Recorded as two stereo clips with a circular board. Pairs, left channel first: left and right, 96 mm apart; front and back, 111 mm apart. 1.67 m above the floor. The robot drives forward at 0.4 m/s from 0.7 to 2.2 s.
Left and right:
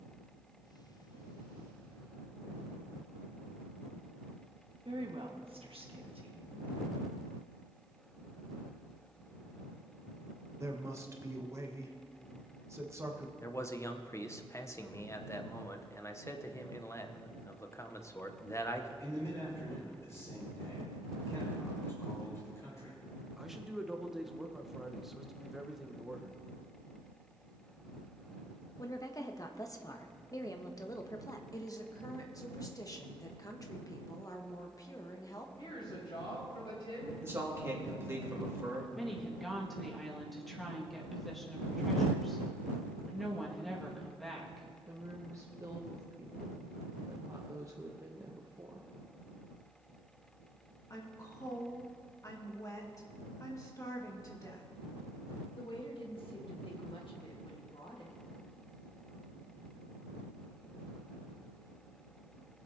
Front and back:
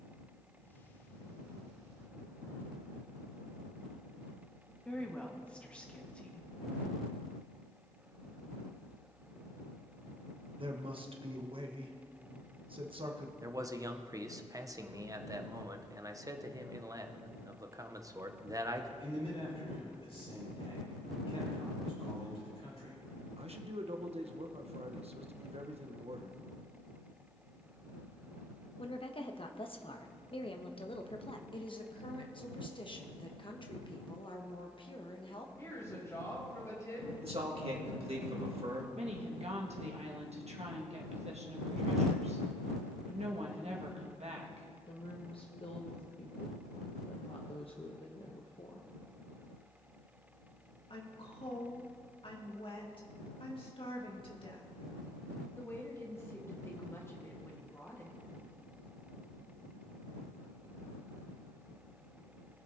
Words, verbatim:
Very well, Mister Scanty. There must be a way, said Sarkov. There was a young priest passing me at that moment, and I said to him in Latin, of the common sort, that I... In the mid-afternoon of this same day, Kennicott was called into the country. I should do a double day's work on Friday, so as to keep everything in order. When Rebecca had got thus far, Miriam looked a little perplexed. It is a current superstition that country people are more pure and healthy. Here's a job for the kid. This all came complete from a firm. Many had gone to the island to try and get possession of the treasures, but no one had ever come back. The room was filled with people, but not those who had been there before. I'm cold, I'm wet, I'm starving to death. The waiter didn't seem to think much of it when he brought it.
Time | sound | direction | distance
4.8 | a woman speaking | 80° right | 1.6 m
10.6 | a man speaking | 145° right | 1.3 m
13.4 | a man speaking | 135° left | 0.8 m
19.0 | a man speaking | 30° left | 5 m
23.4 | a man speaking | 175° right | 1.0 m
28.8 | a woman speaking | 35° left | 0.9 m
31.5 | a woman speaking | 40° left | 1.1 m
35.6 | a woman speaking | 60° left | 5 m
37.2 | a man speaking | 150° right | 2 m
39.0 | a woman speaking | straight behind | 1.8 m
44.9 | a woman speaking | 35° right | 0.8 m
50.9 | a woman speaking | 35° left | 1.9 m
55.6 | a woman speaking | 65° left | 1.7 m